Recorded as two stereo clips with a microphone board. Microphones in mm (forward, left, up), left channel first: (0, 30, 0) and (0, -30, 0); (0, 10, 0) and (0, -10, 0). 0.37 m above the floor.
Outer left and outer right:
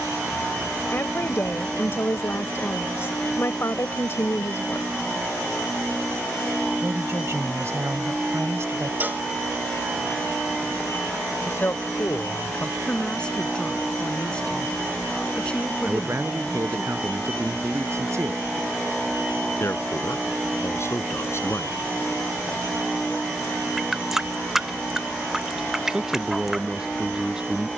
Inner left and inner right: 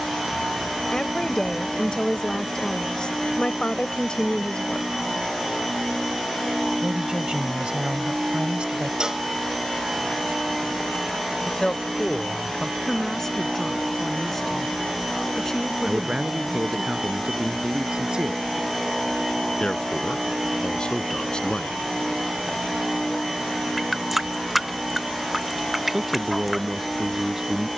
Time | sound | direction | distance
0.9 | a woman speaking | 45° left (ahead or behind) | ?
6.8 | a woman speaking | 50° right (ahead or behind) | ?
9.0 | a cowbell | 30° right (ahead or behind) | ?
11.5 | a man speaking | 40° left (ahead or behind) | ?
12.9 | a woman speaking | 20° left (ahead or behind) | ?
15.8 | a man speaking | 50° right (ahead or behind) | ?
19.6 | a man speaking | 45° left (ahead or behind) | ?
23.8 | a running tap | 5° right (ahead or behind) | ?
25.9 | a man speaking | 10° right (ahead or behind) | ?